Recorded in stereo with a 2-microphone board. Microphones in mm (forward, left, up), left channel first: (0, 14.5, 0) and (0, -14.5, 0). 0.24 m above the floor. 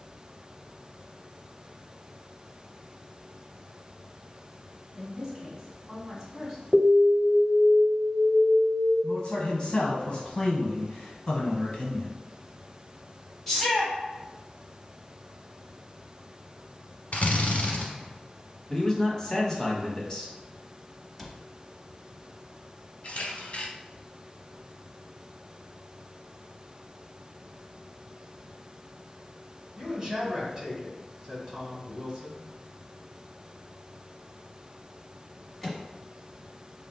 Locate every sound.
5.0 s a woman speaking: 15° right (ahead or behind), 1.9 m
6.7 s an alarm: 10° right (ahead or behind), 1.0 m
9.0 s a man speaking: 40° left (ahead or behind), 1.6 m
13.5 s a shout: 10° left (ahead or behind), 1.9 m
17.1 s a drill: 60° left (ahead or behind), 0.9 m
18.7 s a man speaking: 20° left (ahead or behind), 1.2 m
21.2 s a cupboard door: centre (ahead or behind), 0.8 m
23.0 s a camera shutter: 50° left (ahead or behind), 1.0 m
29.8 s a man speaking: 15° right (ahead or behind), 1.7 m
35.6 s a microwave: 5° left (ahead or behind), 1.6 m